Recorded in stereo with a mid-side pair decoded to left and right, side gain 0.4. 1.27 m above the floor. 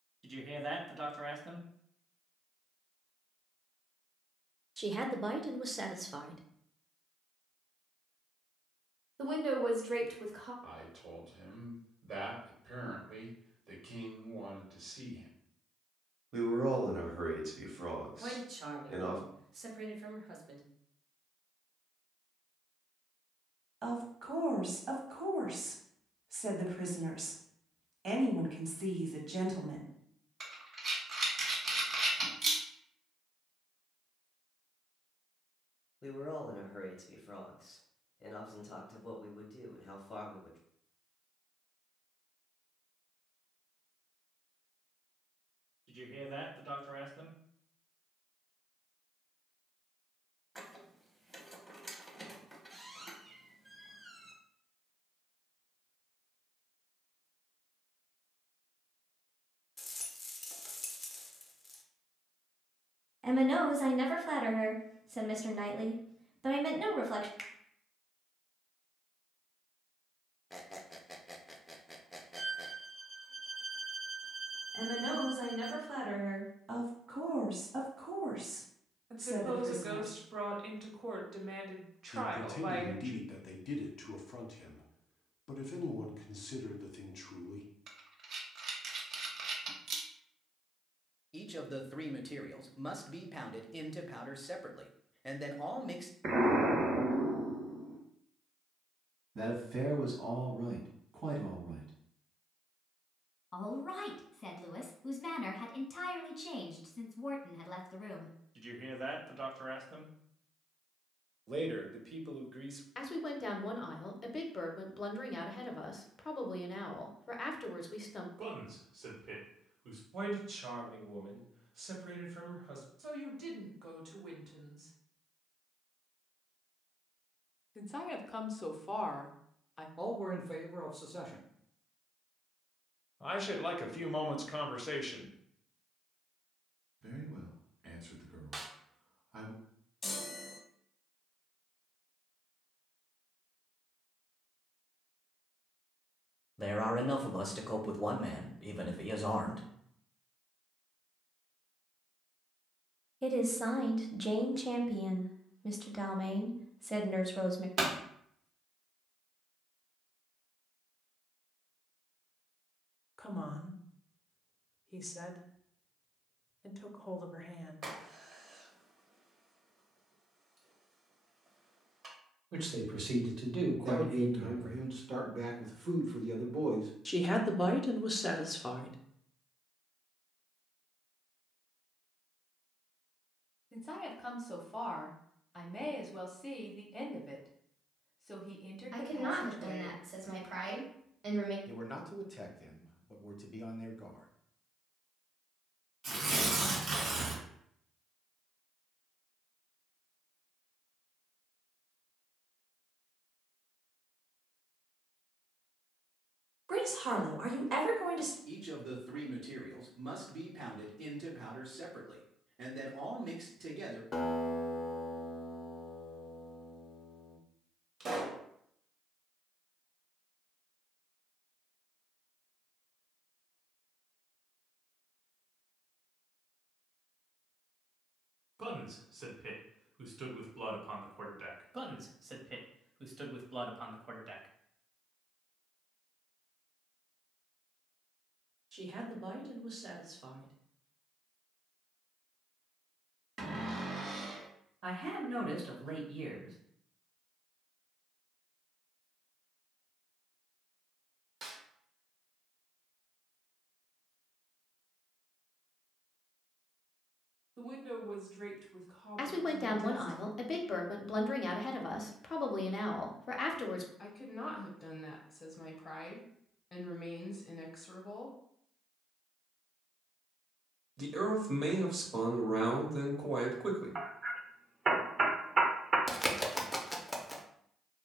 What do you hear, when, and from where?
0.2 s a man speaking: 40° right, 1.0 m
4.8 s a woman speaking: 20° right, 0.6 m
9.2 s a woman speaking: 60° right, 0.9 m
10.6 s a man speaking: 60° right, 1.1 m
16.3 s a man speaking: 55° right, 1.0 m
18.2 s a man speaking: 60° right, 0.9 m
23.8 s a woman speaking: 55° right, 1.1 m
30.4 s breathing: 50° right, 1.1 m
36.0 s a man speaking: 45° left, 0.7 m
45.9 s a man speaking: 65° right, 0.9 m
50.5 s a squeak: 10° right, 0.7 m
59.8 s a rattle: 30° left, 0.6 m
63.2 s a woman speaking: 40° right, 1.0 m
67.4 s a finger snap: 5° left, 0.7 m
70.5 s a squeak: 10° left, 0.5 m
72.3 s a violin: 50° right, 1.0 m
74.7 s a woman speaking: 50° right, 1.2 m
76.7 s a woman speaking: 45° right, 1.1 m
79.1 s a woman speaking: 55° right, 1.0 m
82.1 s a man speaking: 70° left, 0.6 m
87.9 s breathing: 65° right, 0.6 m
91.3 s a man speaking: straight ahead, 0.6 m
96.2 s an explosion: 55° right, 0.9 m
99.3 s a man speaking: 60° right, 1.3 m
103.5 s a woman speaking: 40° left, 0.9 m
108.5 s a man speaking: 45° right, 0.9 m
111.5 s a man speaking: 35° right, 0.7 m
113.0 s a woman speaking: 45° left, 0.7 m
118.4 s a man speaking: 70° right, 1.0 m
120.1 s a man speaking: 60° right, 1.2 m
123.0 s a woman speaking: 55° right, 1.0 m
127.8 s a woman speaking: 30° left, 0.5 m
130.0 s a man speaking: straight ahead, 0.5 m
133.2 s a man speaking: 25° left, 0.7 m
137.0 s a man speaking: 55° right, 1.2 m
138.5 s a snare drum: 25° right, 0.5 m
140.0 s a chime: 35° left, 0.8 m
146.6 s a man speaking: 15° left, 0.6 m
153.2 s a woman speaking: 10° right, 0.7 m
157.8 s a pop: 70° right, 0.9 m
163.2 s a woman speaking: 25° left, 0.6 m
167.8 s a crack: 55° right, 1.0 m
172.5 s a man speaking: 65° right, 1.1 m
173.8 s a man speaking: 55° right, 0.8 m
177.1 s a woman speaking: 20° left, 0.5 m
183.7 s a woman speaking: 15° left, 0.7 m
188.9 s a woman speaking: 60° right, 1.2 m
191.7 s a man speaking: 25° left, 0.7 m
196.0 s tearing paper: 55° right, 1.3 m
206.7 s a woman speaking: 65° right, 1.1 m
208.4 s a man speaking: 70° right, 0.8 m
214.1 s a guitar: 45° left, 0.6 m
218.0 s a pop: 50° right, 0.9 m
228.6 s a man speaking: 50° right, 1.2 m
231.7 s a man speaking: 40° right, 0.9 m
238.7 s a woman speaking: 60° right, 1.0 m
243.4 s a cupboard door: 50° right, 1.1 m
244.8 s a man speaking: 70° right, 1.3 m
251.4 s a snare drum: 60° right, 0.9 m
257.6 s a woman speaking: 70° right, 1.3 m
259.2 s a woman speaking: 55° left, 0.6 m
264.0 s a woman speaking: 45° left, 0.8 m
271.0 s a man speaking: 55° right, 1.0 m
273.9 s hammering: 40° right, 0.6 m
276.1 s a bird: 5° left, 0.5 m